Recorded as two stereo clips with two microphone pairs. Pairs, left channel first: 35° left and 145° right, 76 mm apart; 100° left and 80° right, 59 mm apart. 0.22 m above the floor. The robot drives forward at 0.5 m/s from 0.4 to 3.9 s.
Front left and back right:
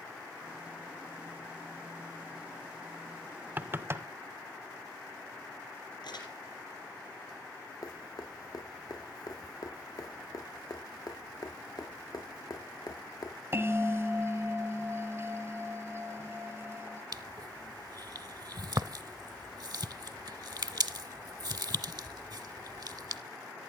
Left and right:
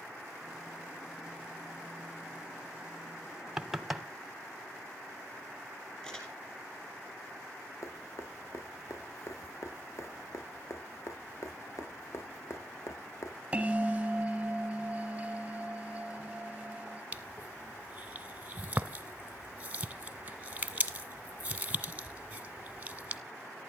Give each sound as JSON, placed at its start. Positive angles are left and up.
{"t": 3.6, "sound": "knocking", "azimuth_deg": -160, "distance_m": 0.7}
{"t": 6.0, "sound": "crumpling", "azimuth_deg": 30, "distance_m": 6.0}
{"t": 7.8, "sound": "dripping", "azimuth_deg": 70, "distance_m": 0.7}
{"t": 13.5, "sound": "a bell", "azimuth_deg": -135, "distance_m": 1.8}
{"t": 17.1, "sound": "crushing", "azimuth_deg": -140, "distance_m": 0.6}